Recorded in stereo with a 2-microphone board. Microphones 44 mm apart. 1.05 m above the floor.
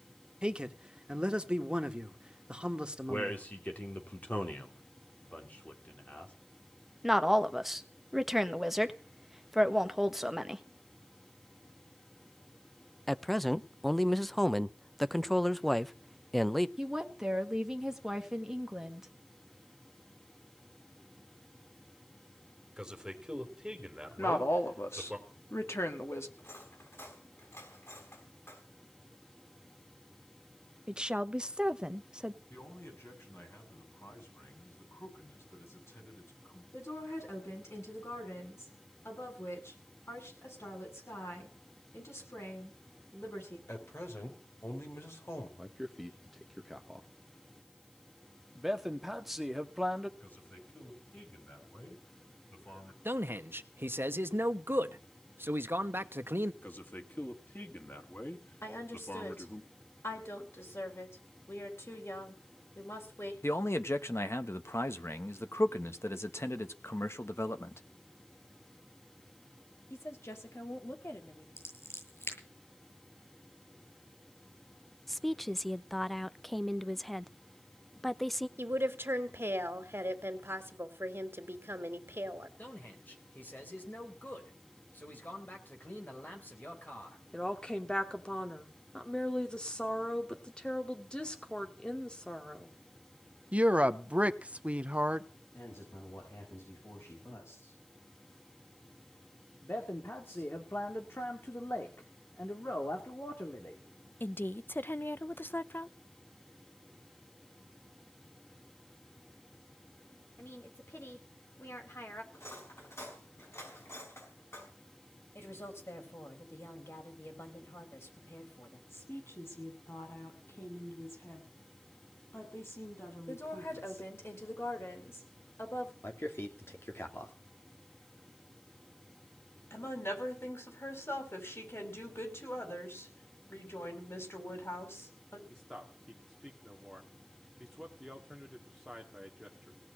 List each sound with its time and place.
0.4 s a man speaking: 25° right (ahead or behind), 1.5 m
3.1 s a man speaking: 40° left (ahead or behind), 3 m
7.0 s a woman speaking: 5° right (ahead or behind), 1.3 m
13.1 s a man speaking: centre (ahead or behind), 0.6 m
16.8 s a woman speaking: 10° right (ahead or behind), 1.3 m
22.8 s a man speaking: 10° right (ahead or behind), 3.5 m
24.2 s a woman speaking: 75° left (ahead or behind), 2 m
26.4 s cutlery clinking: 70° left (ahead or behind), 6 m
30.9 s a woman speaking: 20° right (ahead or behind), 1.0 m
32.5 s a man speaking: 75° left (ahead or behind), 9 m
36.7 s a woman speaking: 80° left, 9 m
43.7 s a man speaking: 70° left (ahead or behind), 5 m
45.6 s a man speaking: centre (ahead or behind), 1.6 m
48.5 s a man speaking: 5° right (ahead or behind), 1.8 m
50.2 s a man speaking: 45° left (ahead or behind), 4.5 m
53.0 s a man speaking: 60° right (ahead or behind), 1.0 m
56.6 s a man speaking: 45° left (ahead or behind), 2.0 m
58.6 s a woman speaking: 75° left (ahead or behind), 5 m
63.4 s a man speaking: 70° left (ahead or behind), 1.2 m
69.9 s a woman speaking: 75° left (ahead or behind), 2.5 m
71.6 s scissors: 65° left (ahead or behind), 9 m
75.1 s a woman speaking: centre (ahead or behind), 0.6 m
78.6 s a woman speaking: 60° right (ahead or behind), 2 m
82.6 s a man speaking: 45° left (ahead or behind), 4 m
87.3 s a woman speaking: 20° left (ahead or behind), 2.5 m
93.5 s a woman speaking: 30° right (ahead or behind), 0.8 m
95.5 s a man speaking: 80° left, 5.5 m
99.6 s a man speaking: 60° left (ahead or behind), 2 m
104.2 s a woman speaking: 50° left (ahead or behind), 0.7 m
110.4 s a woman speaking: 65° left (ahead or behind), 3.5 m
112.3 s cutlery clinking: 75° left (ahead or behind), 5.5 m
115.3 s a woman speaking: 75° left (ahead or behind), 4.5 m
118.9 s a woman speaking: 65° left (ahead or behind), 9 m
123.3 s a woman speaking: 70° left (ahead or behind), 5 m
126.0 s a man speaking: 65° left (ahead or behind), 3 m
129.7 s a woman speaking: 70° left (ahead or behind), 5.5 m
135.5 s a man speaking: 5° left (ahead or behind), 2 m